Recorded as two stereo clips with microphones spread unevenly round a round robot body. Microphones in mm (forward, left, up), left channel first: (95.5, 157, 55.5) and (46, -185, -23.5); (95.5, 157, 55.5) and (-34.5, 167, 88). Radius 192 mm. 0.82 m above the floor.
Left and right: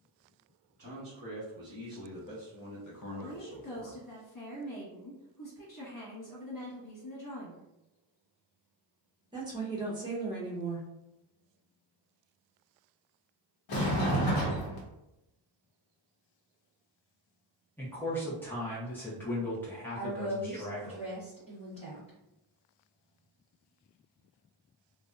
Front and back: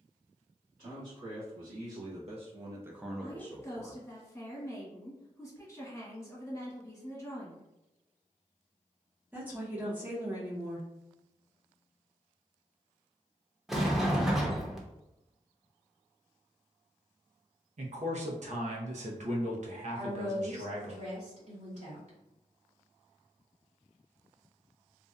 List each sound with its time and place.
0.8 s a man speaking: 160° right, 1.3 m; by 4.0 s 50° left, 1.1 m
3.2 s a woman speaking: 50° left, 1.5 m
9.3 s a woman speaking: 95° right, 0.8 m
13.7 s a sliding door: 80° left, 0.9 m
17.8 s a man speaking: 175° left, 0.7 m
19.9 s a woman speaking: 160° left, 1.5 m